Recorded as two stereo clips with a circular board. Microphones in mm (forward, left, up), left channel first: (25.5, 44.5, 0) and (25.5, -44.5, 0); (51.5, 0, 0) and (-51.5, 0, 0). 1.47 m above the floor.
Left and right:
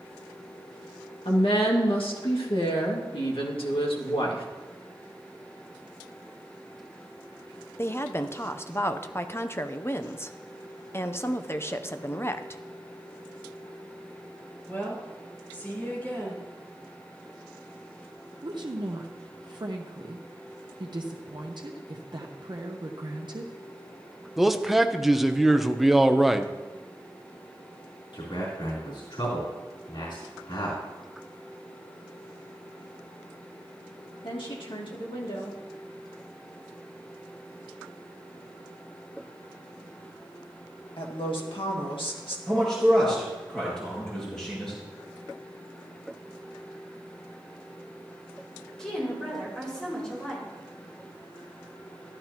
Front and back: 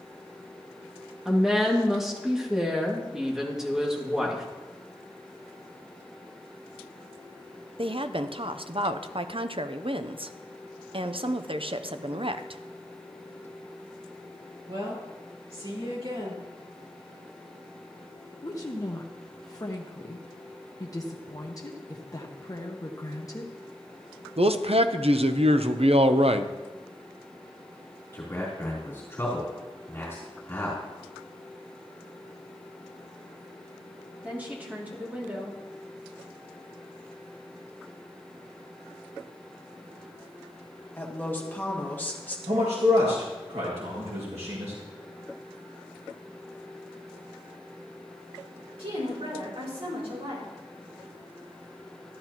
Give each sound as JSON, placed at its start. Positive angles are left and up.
{"t": 1.2, "sound": "a woman speaking", "azimuth_deg": 95, "distance_m": 2.0}
{"t": 7.8, "sound": "a woman speaking", "azimuth_deg": 150, "distance_m": 0.6}
{"t": 14.7, "sound": "a woman speaking", "azimuth_deg": 160, "distance_m": 5.5}
{"t": 18.4, "sound": "a woman speaking", "azimuth_deg": -55, "distance_m": 0.9}
{"t": 24.4, "sound": "a man speaking", "azimuth_deg": -175, "distance_m": 0.7}
{"t": 28.1, "sound": "a man speaking", "azimuth_deg": 65, "distance_m": 3.5}
{"t": 34.2, "sound": "a woman speaking", "azimuth_deg": 105, "distance_m": 2.5}
{"t": 41.0, "sound": "a woman speaking", "azimuth_deg": 70, "distance_m": 1.9}
{"t": 42.5, "sound": "a man speaking", "azimuth_deg": 175, "distance_m": 2.0}
{"t": 48.8, "sound": "a woman speaking", "azimuth_deg": 170, "distance_m": 5.0}